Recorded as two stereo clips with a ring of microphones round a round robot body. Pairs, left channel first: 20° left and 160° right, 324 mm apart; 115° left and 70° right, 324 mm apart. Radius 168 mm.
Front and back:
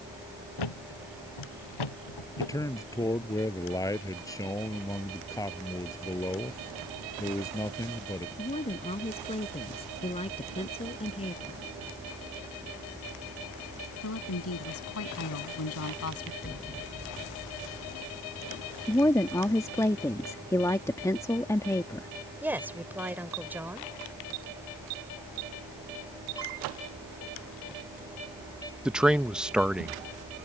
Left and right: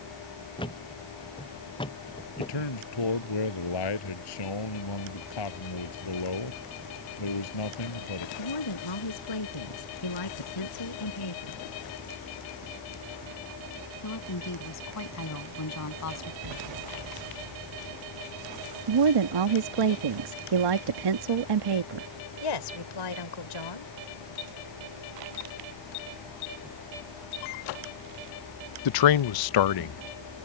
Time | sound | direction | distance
0.6 | a thud | 35° left | ?
2.4 | a man speaking | 105° left | ?
8.4 | a woman speaking | 95° left | ?
14.0 | a woman speaking | 70° left | ?
16.4 | an explosion | 40° right | ?
18.9 | a woman speaking | 60° right | ?
22.4 | a woman speaking | 120° left | ?
28.9 | a man speaking | 115° left | ?